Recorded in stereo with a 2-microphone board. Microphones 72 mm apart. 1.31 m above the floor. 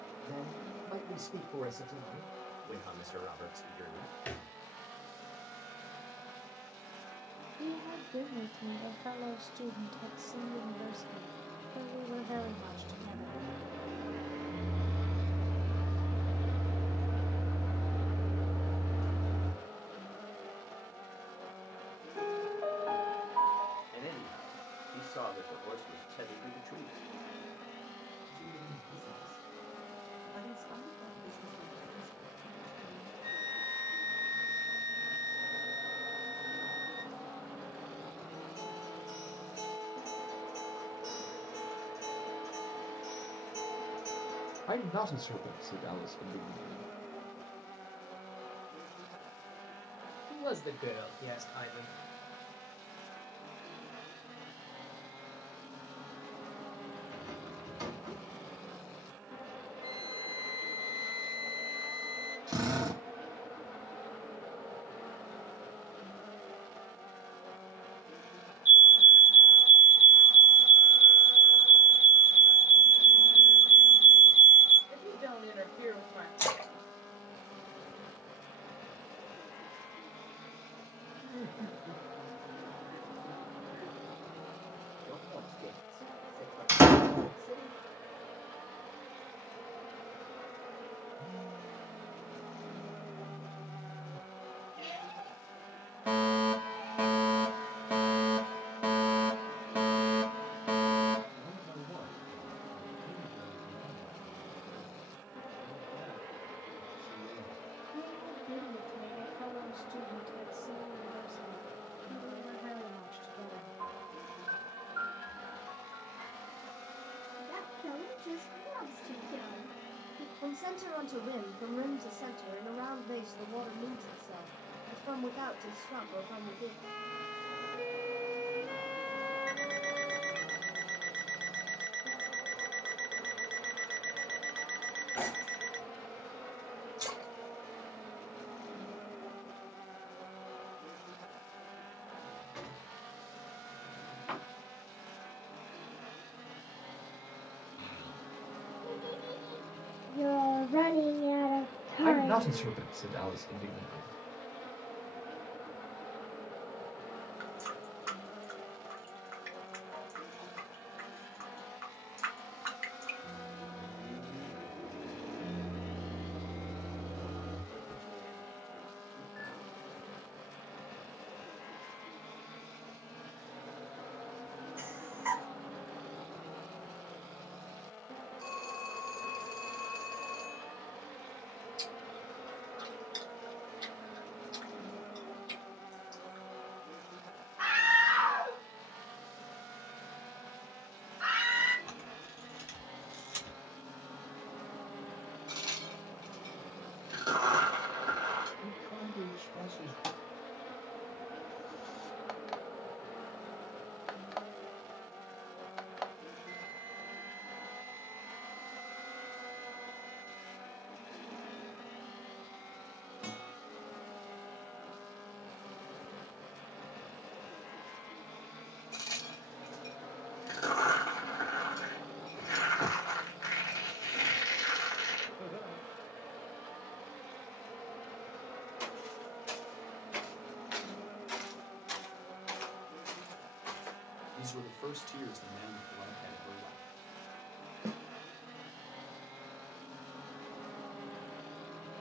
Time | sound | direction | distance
0.2 | a man speaking | 55° right (ahead or behind) | 1.1 m
4.2 | a thud | 20° left (ahead or behind) | 0.6 m
7.6 | a woman speaking | 60° right (ahead or behind) | 0.6 m
12.3 | a microwave | 55° right (ahead or behind) | 1.2 m
22.1 | a piano | 60° right (ahead or behind) | 1.5 m
23.9 | a man speaking | 55° left (ahead or behind) | 1.1 m
28.3 | a woman speaking | 70° right (ahead or behind) | 2 m
33.2 | a flute | 85° right | 1.2 m
38.3 | a guitar | 45° right (ahead or behind) | 1.8 m
44.7 | a man speaking | 80° left | 0.5 m
50.3 | a man speaking | 55° left (ahead or behind) | 0.8 m
57.1 | a rattle | 60° right (ahead or behind) | 2 m
59.8 | a flute | 70° right (ahead or behind) | 2.5 m
62.5 | a drill | 65° right (ahead or behind) | 1.3 m
68.7 | a fire alarm | 20° right (ahead or behind) | 1.0 m
74.9 | a woman speaking | 50° right (ahead or behind) | 1.8 m
76.4 | a splash | 30° left (ahead or behind) | 0.9 m
81.2 | laughter | 60° right (ahead or behind) | 0.7 m
85.1 | a man speaking | 65° right (ahead or behind) | 1.7 m
86.7 | a door slam | 35° right (ahead or behind) | 0.6 m
91.2 | a phone buzzing | 20° right (ahead or behind) | 1.3 m
94.8 | a squeak | 70° right (ahead or behind) | 2 m
96.1 | a fire alarm | 20° right (ahead or behind) | 1.0 m
101.3 | a man speaking | 30° right (ahead or behind) | 2 m
107.9 | a woman speaking | 10° right (ahead or behind) | 1.0 m
113.8 | a piano | 70° right (ahead or behind) | 1.8 m
117.4 | a woman speaking | 30° right (ahead or behind) | 2.0 m
120.4 | a woman speaking | 75° right (ahead or behind) | 0.8 m
126.8 | a violin | 15° right (ahead or behind) | 0.9 m
129.5 | an alarm clock | 15° right (ahead or behind) | 0.5 m
135.2 | cutlery clinking | 25° left (ahead or behind) | 0.8 m
137.0 | a splash | 65° right (ahead or behind) | 2.5 m
142.2 | a drawer | 5° right (ahead or behind) | 1.0 m
147.8 | a child speaking | 55° left (ahead or behind) | 1.0 m
152.0 | a man speaking | centre (ahead or behind) | 1.3 m
157.4 | a running tap | 35° right (ahead or behind) | 1.1 m
163.2 | a microwave | 70° right (ahead or behind) | 1.9 m
167.7 | tearing paper | centre (ahead or behind) | 1.0 m
169.3 | a clink | 10° left (ahead or behind) | 1.1 m
174.8 | breathing | 30° right (ahead or behind) | 0.7 m
178.4 | a phone ringing | 70° left (ahead or behind) | 1.1 m
181.8 | chewing | 80° right | 1.7 m
187.6 | a scream | 25° right (ahead or behind) | 1.6 m
191.9 | a camera shutter | 30° right (ahead or behind) | 1.2 m
195.5 | a crack | 80° right | 1.0 m
198.6 | a man speaking | 5° right (ahead or behind) | 1.1 m
200.0 | a thud | 5° left (ahead or behind) | 0.7 m
202.3 | an alarm clock | centre (ahead or behind) | 0.6 m
206.4 | a flute | 15° right (ahead or behind) | 1.2 m
213.2 | a guitar | 20° right (ahead or behind) | 1.5 m
218.9 | a crack | 50° left (ahead or behind) | 1.1 m
225.4 | laughter | 5° right (ahead or behind) | 0.6 m
228.8 | footsteps | 30° right (ahead or behind) | 2.0 m
234.4 | a man speaking | 55° right (ahead or behind) | 1.3 m
237.8 | a snare drum | 40° right (ahead or behind) | 0.7 m